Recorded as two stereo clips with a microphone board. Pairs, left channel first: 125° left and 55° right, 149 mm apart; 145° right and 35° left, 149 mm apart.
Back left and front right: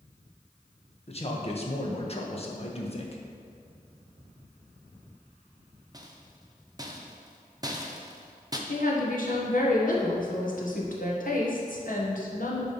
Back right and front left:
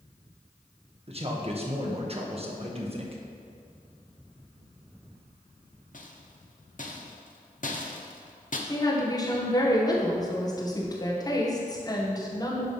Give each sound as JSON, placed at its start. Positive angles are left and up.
{"t": 1.1, "sound": "a man speaking", "azimuth_deg": 80, "distance_m": 1.3}
{"t": 5.9, "sound": "a rattle", "azimuth_deg": -120, "distance_m": 0.8}
{"t": 8.7, "sound": "a woman speaking", "azimuth_deg": 150, "distance_m": 1.6}